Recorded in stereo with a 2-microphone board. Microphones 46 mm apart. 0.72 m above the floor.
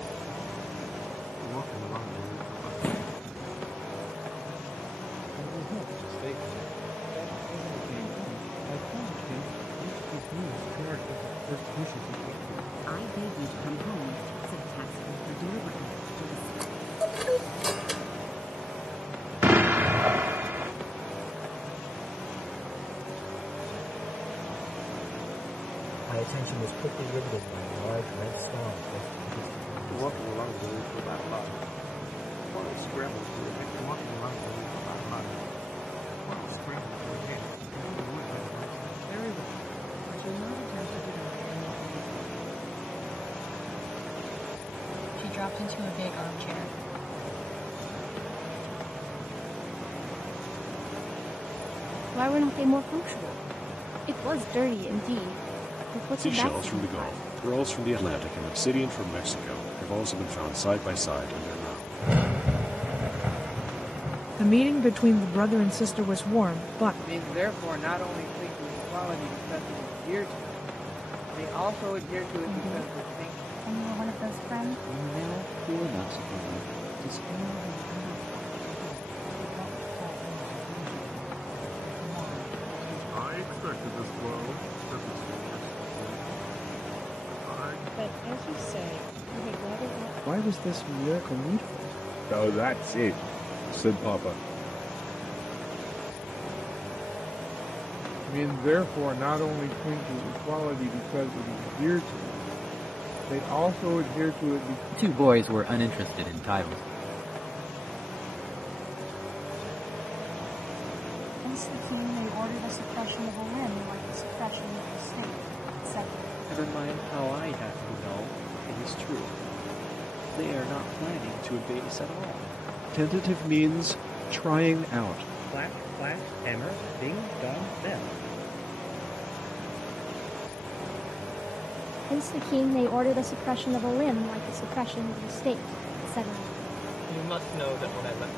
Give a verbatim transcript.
I'm walking along there. Just fake it. I beg you to come home, said Casper, her deliberately to the My attention was quickly riveted by a large red star. Walking along the way for about a mile. While I scrambled through the thick walking along the way for about a mile. While I scrambled through the thick very well. I shall not attempt to do that. She dropped into a big armchair. Why weren't they more punctual? It was dirty indeed. Seashells from the Gulf, pearls from the Atlantic, and obsidian from Mexico have also been found side by side in their mouth. The meeting between the brother and sister was warm, but means therefore not only cling to equality because it adhere to it, they also adhere to it mm-hmm. because they think. And you were one of those friends? No, you were not supposed I expected this blow. But as you say, you had rather not... Why was this miracle needful? Oh, that's it, said Papa. Men therefore not only cling to equality because it is dear to them, they also adhere to it because... The two boys were uninterested in titles. As the king may order the suppression of a limb like the suppression of the state, et cetera. Never mind how I have to know, it is true. They are not planning to invade us at all. Tentative means trying out. Clack, clack, hammer, ding, dong, bell. Hence the king may order the suppression of a limb like the suppression of the state, et cetera. You must know that when I left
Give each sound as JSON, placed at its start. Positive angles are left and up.
{"t": 1.4, "sound": "a man speaking", "side_deg": 45}
{"t": 2.8, "sound": "an explosion", "side_deg": 40}
{"t": 5.4, "sound": "a man speaking", "side_deg": 5}
{"t": 10.1, "sound": "a man speaking", "side_deg": -75}
{"t": 12.9, "sound": "a woman speaking", "side_deg": 40}
{"t": 16.6, "sound": "a chime", "side_deg": -10}
{"t": 19.4, "sound": "an explosion", "side_deg": -50}
{"t": 26.1, "sound": "a man speaking", "side_deg": 60}
{"t": 29.8, "sound": "a man speaking", "side_deg": 60}
{"t": 33.8, "sound": "a man speaking", "side_deg": 75}
{"t": 39.1, "sound": "a woman speaking", "side_deg": 40}
{"t": 45.2, "sound": "a woman speaking", "side_deg": 30}
{"t": 52.1, "sound": "a woman speaking", "side_deg": -45}
{"t": 56.2, "sound": "a man speaking", "side_deg": 10}
{"t": 62.0, "sound": "a crack", "side_deg": -40}
{"t": 64.4, "sound": "a woman speaking", "side_deg": 5}
{"t": 67.0, "sound": "a man speaking", "side_deg": -20}
{"t": 72.5, "sound": "a woman speaking", "side_deg": -45}
{"t": 74.9, "sound": "a man speaking", "side_deg": -35}
{"t": 77.3, "sound": "a woman speaking", "side_deg": -50}
{"t": 83.1, "sound": "a man speaking", "side_deg": -40}
{"t": 88.0, "sound": "a woman speaking", "side_deg": -10}
{"t": 90.2, "sound": "a man speaking", "side_deg": -10}
{"t": 92.3, "sound": "a man speaking", "side_deg": 40}
{"t": 98.3, "sound": "a man speaking", "side_deg": -25}
{"t": 104.9, "sound": "a man speaking", "side_deg": -40}
{"t": 111.4, "sound": "a woman speaking", "side_deg": -85}
{"t": 116.5, "sound": "a man speaking", "side_deg": 20}
{"t": 122.9, "sound": "a man speaking", "side_deg": -35}
{"t": 125.5, "sound": "a man speaking", "side_deg": 70}
{"t": 132.1, "sound": "a woman speaking", "side_deg": -10}
{"t": 137.1, "sound": "a woman speaking", "side_deg": 25}